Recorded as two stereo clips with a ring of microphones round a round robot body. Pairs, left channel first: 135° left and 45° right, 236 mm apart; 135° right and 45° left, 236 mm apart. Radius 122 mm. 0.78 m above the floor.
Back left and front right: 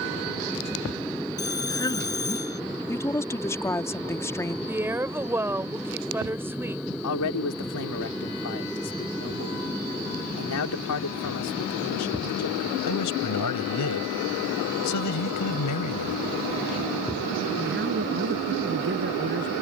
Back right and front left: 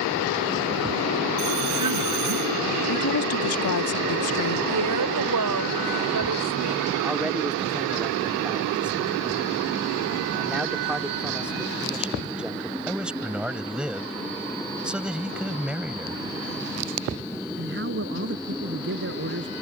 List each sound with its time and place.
1.4 s a man speaking: 60° left
2.9 s a woman speaking: 145° right
4.7 s a woman speaking: 35° left
7.0 s a man speaking: 130° left
12.9 s a man speaking: 130° left
17.6 s a man speaking: straight ahead